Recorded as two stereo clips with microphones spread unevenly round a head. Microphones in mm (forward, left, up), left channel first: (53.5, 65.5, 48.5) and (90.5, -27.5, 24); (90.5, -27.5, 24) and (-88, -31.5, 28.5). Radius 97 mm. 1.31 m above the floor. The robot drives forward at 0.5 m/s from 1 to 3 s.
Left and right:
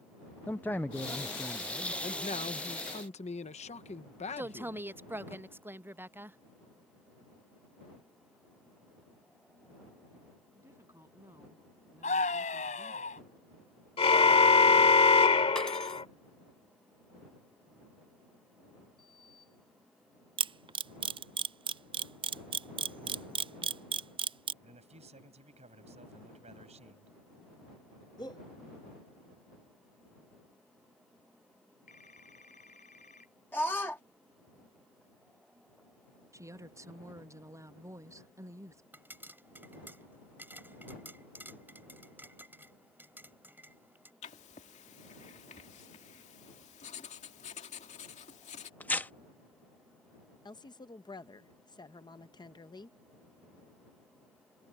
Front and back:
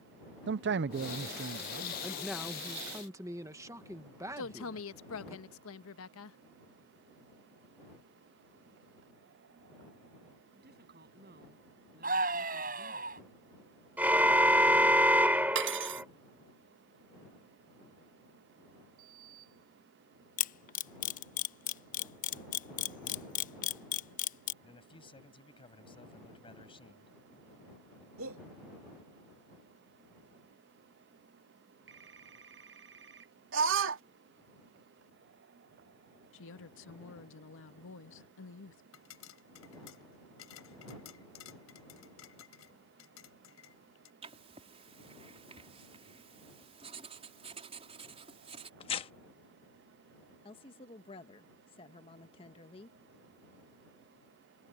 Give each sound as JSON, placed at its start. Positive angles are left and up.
{"t": 0.5, "sound": "a man speaking", "azimuth_deg": -165}
{"t": 2.0, "sound": "a man speaking", "azimuth_deg": 90}
{"t": 4.4, "sound": "a woman speaking", "azimuth_deg": 5}
{"t": 10.6, "sound": "a woman speaking", "azimuth_deg": -145}
{"t": 12.0, "sound": "a scream", "azimuth_deg": 130}
{"t": 14.0, "sound": "a car horn", "azimuth_deg": 100}
{"t": 15.6, "sound": "cutlery clinking", "azimuth_deg": -165}
{"t": 19.0, "sound": "a sliding door", "azimuth_deg": 175}
{"t": 20.4, "sound": "a camera shutter", "azimuth_deg": -30}
{"t": 24.6, "sound": "a man speaking", "azimuth_deg": -60}
{"t": 28.2, "sound": "a shout", "azimuth_deg": 180}
{"t": 31.9, "sound": "a phone ringing", "azimuth_deg": 145}
{"t": 33.5, "sound": "a scream", "azimuth_deg": -170}
{"t": 36.3, "sound": "a woman speaking", "azimuth_deg": -10}
{"t": 38.9, "sound": "a pop", "azimuth_deg": 5}
{"t": 44.2, "sound": "writing", "azimuth_deg": 120}
{"t": 48.8, "sound": "tearing paper", "azimuth_deg": 55}
{"t": 50.5, "sound": "a woman speaking", "azimuth_deg": 65}